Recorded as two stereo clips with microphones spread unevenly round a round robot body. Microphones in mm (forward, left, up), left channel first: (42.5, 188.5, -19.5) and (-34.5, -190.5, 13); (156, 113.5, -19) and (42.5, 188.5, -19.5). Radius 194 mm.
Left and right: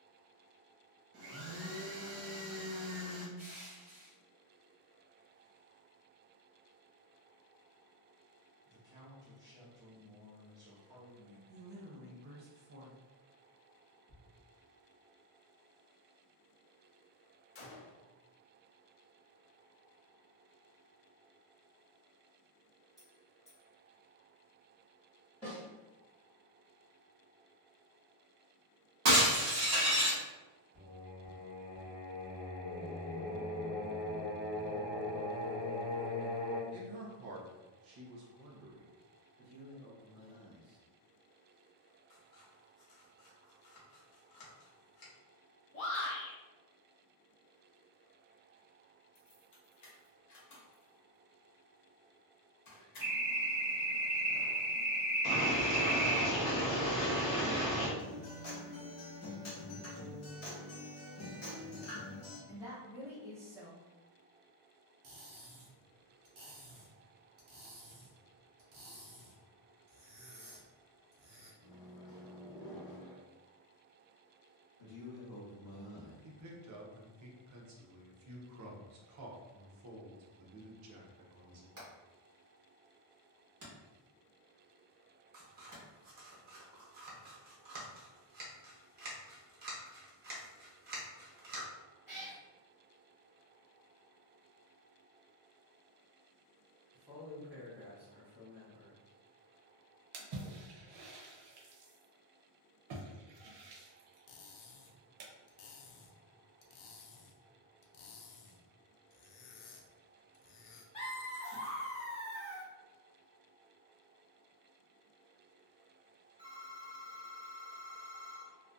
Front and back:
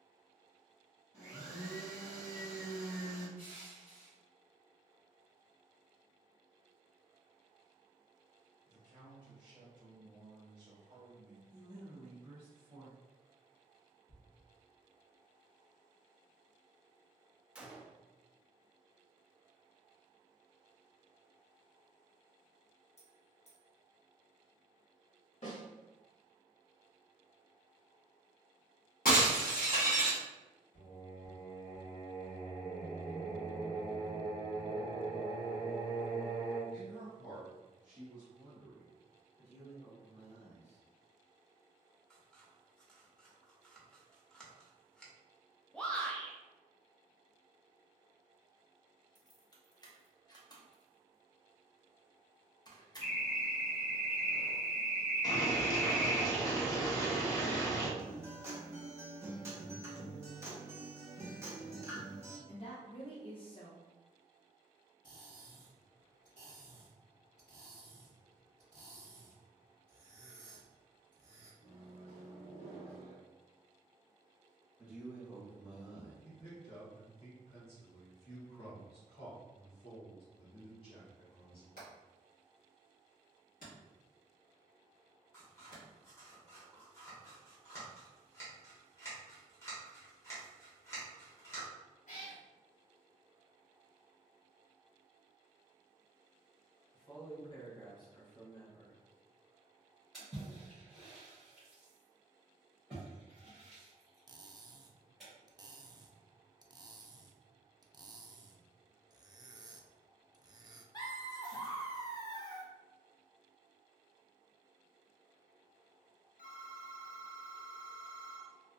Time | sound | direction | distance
1.1 | a blender | 130° right | 0.7 m
3.4 | crushing | 15° right | 1.5 m
8.7 | a man speaking | straight behind | 0.8 m
11.5 | a woman speaking | 165° right | 0.7 m
14.1 | a thud | 10° left | 0.5 m
17.6 | a gunshot | 65° left | 0.7 m
23.0 | a bell | straight ahead | 1.1 m
25.4 | a snare drum | 15° right | 1.7 m
29.1 | breaking glass | 45° right | 0.9 m
30.7 | singing | 30° right | 1.3 m
36.7 | a man speaking | 120° right | 0.7 m
39.4 | a man speaking | 55° right | 1.3 m
42.1 | scissors | 50° left | 1.0 m
45.7 | a shout | 45° left | 0.8 m
49.1 | keys jangling | 30° left | 0.8 m
53.0 | an alarm | 75° right | 1.5 m
55.2 | boiling | 20° left | 1.0 m
58.0 | a guitar | 85° left | 1.0 m
62.5 | a woman speaking | 15° right | 0.6 m
65.0 | cutlery clinking | 80° right | 1.2 m
71.6 | a microwave | straight ahead | 1.5 m
74.8 | a man speaking | 65° left | 1.4 m
76.2 | a man speaking | 70° right | 0.5 m
81.8 | hammering | 50° right | 1.3 m
85.3 | scissors | 80° right | 0.6 m
92.1 | a cat meowing | 20° right | 1.6 m
96.9 | a man speaking | 10° right | 0.9 m
100.1 | a splash | 125° right | 0.6 m
104.3 | cutlery clinking | 80° left | 0.5 m
110.9 | laughter | 15° left | 0.9 m
116.4 | a phone ringing | 25° right | 0.5 m